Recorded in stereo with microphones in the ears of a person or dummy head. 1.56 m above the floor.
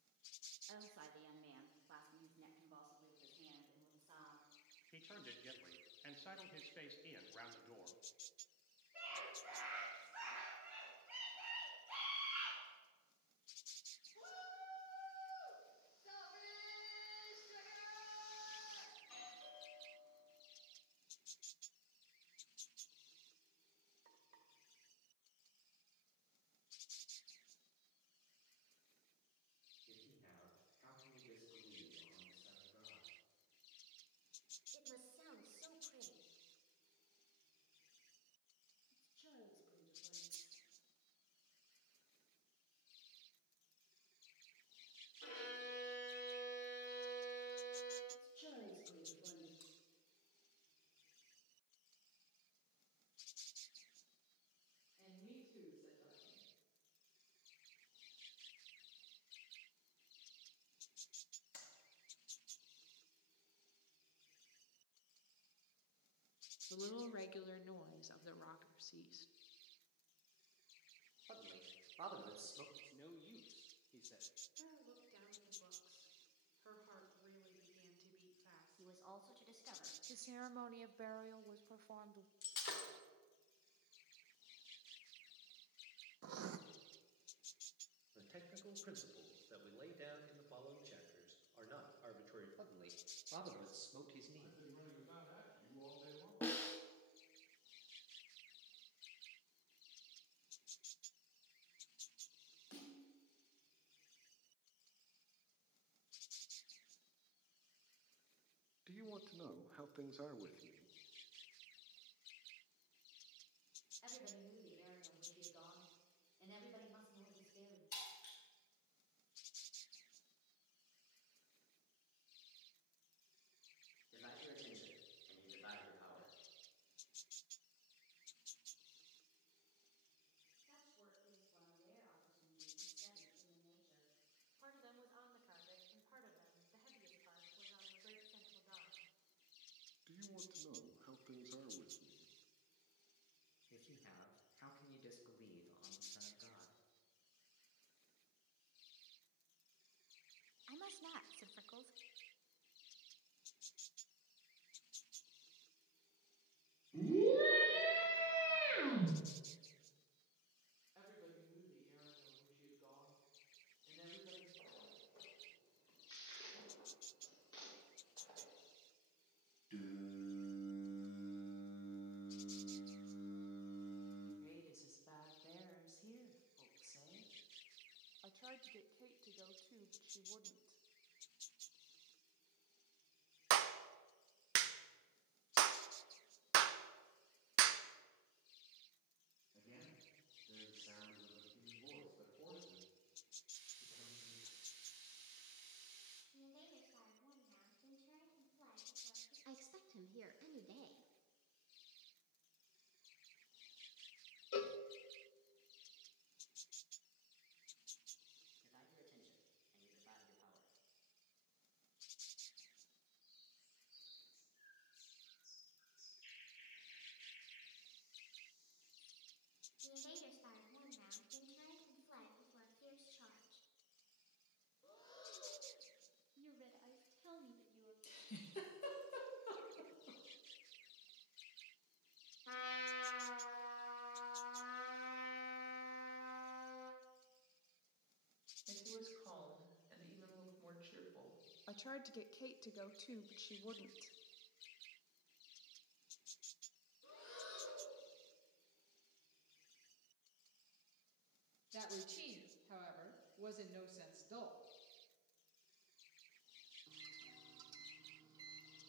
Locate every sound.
0.7 s a woman speaking: 70° right (ahead or behind), 0.9 m; by 4.4 s 20° right (ahead or behind), 2 m
4.9 s a man speaking: 10° left (ahead or behind), 1.1 m
8.9 s a scream: 5° right (ahead or behind), 3.5 m
14.2 s a shout: 55° left (ahead or behind), 2.5 m
19.0 s a doorbell: 5° left (ahead or behind), 5 m
24.1 s frying: 45° right (ahead or behind), 2 m
29.9 s a man speaking: 45° left (ahead or behind), 4 m
34.7 s a woman speaking: 65° right (ahead or behind), 1.5 m
38.9 s a woman speaking: 70° left (ahead or behind), 2.5 m
40.3 s scissors: 40° right (ahead or behind), 1.0 m
45.2 s a violin: 50° left (ahead or behind), 3.5 m
48.1 s a woman speaking: 45° left (ahead or behind), 3.5 m
49.6 s chewing: 60° left (ahead or behind), 2.5 m
55.0 s a woman speaking: 35° left (ahead or behind), 4.5 m
61.5 s a clap: 50° left (ahead or behind), 2 m
66.7 s a woman speaking: 80° left, 0.6 m
71.3 s a man speaking: 30° right (ahead or behind), 1.4 m
72.8 s a man speaking: 10° left (ahead or behind), 0.7 m
74.5 s a woman speaking: 85° right, 1.3 m
78.8 s a woman speaking: centre (ahead or behind), 1.3 m
80.1 s a woman speaking: 50° right (ahead or behind), 0.5 m
82.4 s breaking glass: 55° left (ahead or behind), 1.9 m
86.2 s writing: 75° right (ahead or behind), 0.6 m
88.1 s a man speaking: 15° right (ahead or behind), 2.0 m
92.6 s a man speaking: 35° right (ahead or behind), 0.9 m
94.4 s a man speaking: 25° left (ahead or behind), 5 m
96.4 s a snare drum: 10° left (ahead or behind), 0.9 m
102.7 s a snare drum: 65° left (ahead or behind), 3 m
108.9 s a man speaking: 5° right (ahead or behind), 0.6 m
114.0 s a woman speaking: 15° left (ahead or behind), 4 m
117.9 s breaking glass: 55° left (ahead or behind), 4 m
124.1 s a man speaking: 70° left (ahead or behind), 3 m
130.7 s a woman speaking: 35° left (ahead or behind), 4 m
134.6 s a woman speaking: 20° right (ahead or behind), 1.8 m
140.1 s a man speaking: 65° right (ahead or behind), 1.0 m
143.7 s a man speaking: 65° left (ahead or behind), 1.1 m
150.7 s a woman speaking: 70° right (ahead or behind), 0.5 m
156.9 s a scream: 15° left (ahead or behind), 3.5 m
160.9 s a woman speaking: 5° right (ahead or behind), 2.5 m
164.6 s a splash: 25° left (ahead or behind), 3.5 m
169.7 s singing: 40° left (ahead or behind), 3 m
174.4 s a woman speaking: 15° left (ahead or behind), 1.6 m
178.2 s a woman speaking: 25° right (ahead or behind), 0.7 m
183.5 s a clap: 65° right (ahead or behind), 0.5 m
189.5 s a man speaking: 25° left (ahead or behind), 3.5 m
193.5 s frying: 60° right (ahead or behind), 1.9 m
196.3 s a woman speaking: 20° left (ahead or behind), 3.5 m
199.4 s a woman speaking: 65° right (ahead or behind), 0.6 m
204.5 s a cowbell: 75° left (ahead or behind), 0.7 m
208.6 s a man speaking: 35° right (ahead or behind), 1.7 m
213.2 s a bird: 35° left (ahead or behind), 6 m
219.8 s a woman speaking: 65° left (ahead or behind), 1.3 m
224.8 s breathing: 20° left (ahead or behind), 0.7 m
226.4 s a woman speaking: 35° right (ahead or behind), 1.2 m
228.0 s a giggle: 45° left (ahead or behind), 1.5 m
232.5 s a trumpet: 60° left (ahead or behind), 1.0 m
238.7 s a woman speaking: 5° right (ahead or behind), 3 m
241.7 s a woman speaking: 20° left (ahead or behind), 0.6 m
247.0 s breathing: 70° left (ahead or behind), 1.5 m
251.7 s a woman speaking: 45° right (ahead or behind), 1.1 m
256.9 s a microwave: 20° right (ahead or behind), 0.6 m